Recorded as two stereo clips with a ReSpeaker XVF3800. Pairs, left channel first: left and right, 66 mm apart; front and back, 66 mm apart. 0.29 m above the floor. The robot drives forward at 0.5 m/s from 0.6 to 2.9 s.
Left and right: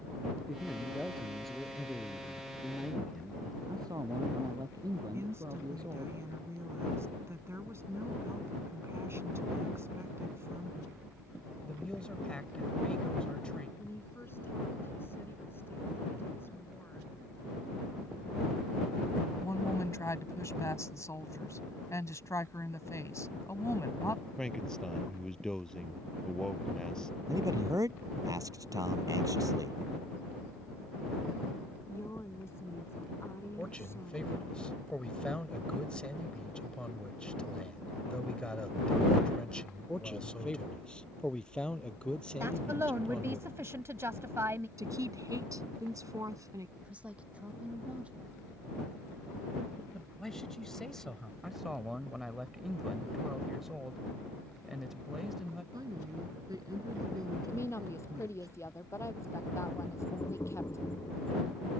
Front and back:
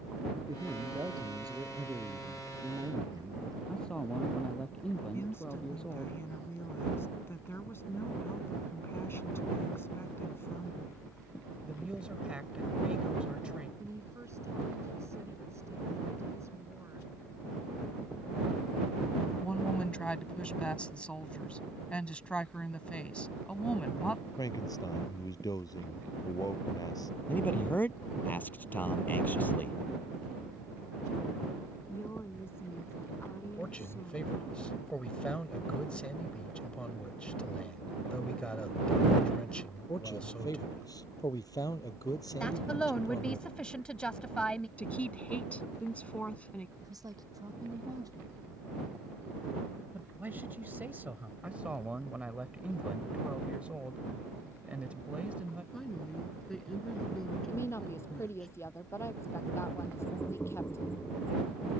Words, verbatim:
Behind, Beltons were everywhere. Uniting him. I saw one when I left England at twelve years old. Instantly, Diana realized that there was no help or compassion to be expected from her. The mules are packed and wagons are trained. When we first entered the city, it still contains more. One woman tried to push past the soldiers and to strike her in the face. A woman, not Frankenstein, who was dozing, awoke and asked, "Anybody hurt?" asked Tom anxiously. Fortune favored us, for we found a good sandy beach upon which to land, though we got a thorough drenching. Fortune so favored us, for we found a good sandy beach. That alone would be sufficient to justify me. To keep hate thenceforth, and it was like dropping a bounty. But why should you say so, Hum? I saw one when I left England at twelve years old, and it's blazed in my... Finally, they entered the village. It may not be as pretty as the other, but I expect that one is going to be kept in.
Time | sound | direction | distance
0.5 | a man speaking | 175° left | ?
3.7 | a man speaking | 80° right | ?
5.1 | a woman speaking | 50° right | ?
11.6 | a man speaking | 135° left | ?
13.8 | a woman speaking | 140° left | ?
19.4 | a woman speaking | 65° left | ?
24.4 | a man speaking | 10° left | ?
27.3 | a man speaking | 65° right | ?
31.9 | a woman speaking | 45° left | ?
33.6 | a man speaking | 40° left | ?
39.9 | a man speaking | 15° left | ?
42.4 | a woman speaking | 70° right | ?
44.8 | a woman speaking | 70° right | ?
46.8 | a woman speaking | 160° right | ?
49.9 | a man speaking | 165° left | ?
51.4 | a man speaking | 170° right | ?
55.7 | a woman speaking | 85° right | ?
57.5 | a woman speaking | 45° left | ?
59.8 | knocking | 55° left | ?